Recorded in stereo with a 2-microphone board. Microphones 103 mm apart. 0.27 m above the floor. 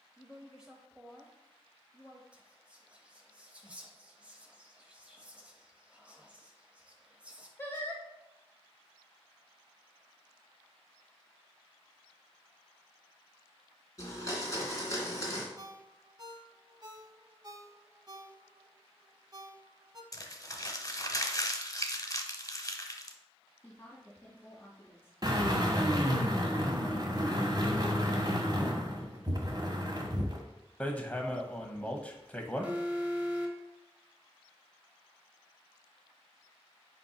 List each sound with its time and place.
0.2 s a woman speaking: 10° right (ahead or behind), 1.0 m
2.3 s whispering: 10° right (ahead or behind), 0.9 m
7.6 s singing: 20° left (ahead or behind), 1.3 m
14.0 s a blender: 30° left (ahead or behind), 2.0 m
15.6 s a ringtone: 40° right (ahead or behind), 0.8 m
20.1 s crumpling: 30° left (ahead or behind), 0.9 m
23.6 s a woman speaking: 20° left (ahead or behind), 2.5 m
25.2 s a drill: 35° right (ahead or behind), 1.5 m
30.8 s hammering: 15° left (ahead or behind), 0.9 m
32.6 s an alarm: 15° right (ahead or behind), 1.4 m